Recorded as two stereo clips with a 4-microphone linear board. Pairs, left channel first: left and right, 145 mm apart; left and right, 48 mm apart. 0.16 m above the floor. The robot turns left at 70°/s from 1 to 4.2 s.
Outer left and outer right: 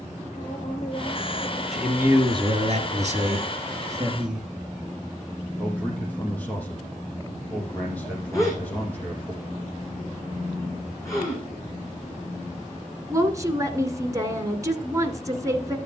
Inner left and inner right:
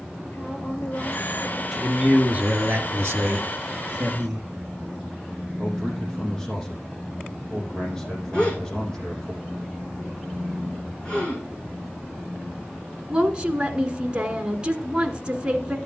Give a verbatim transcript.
She can muse relentlessly. I'll drink it from the saucer. Old Grannis had found his armchair full. Won't you let me see Diana just once to say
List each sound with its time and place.
0.3 s a woman speaking: 80° left, 3.5 m; by 1.6 s 40° left, 3.5 m
1.7 s a man speaking: straight ahead, 2.5 m; by 4.5 s 175° right, 2.5 m
5.6 s a man speaking: 10° left (ahead or behind), 5 m
8.3 s a gasp: 25° left (ahead or behind), 6 m
13.1 s a woman speaking: 25° right (ahead or behind), 1.9 m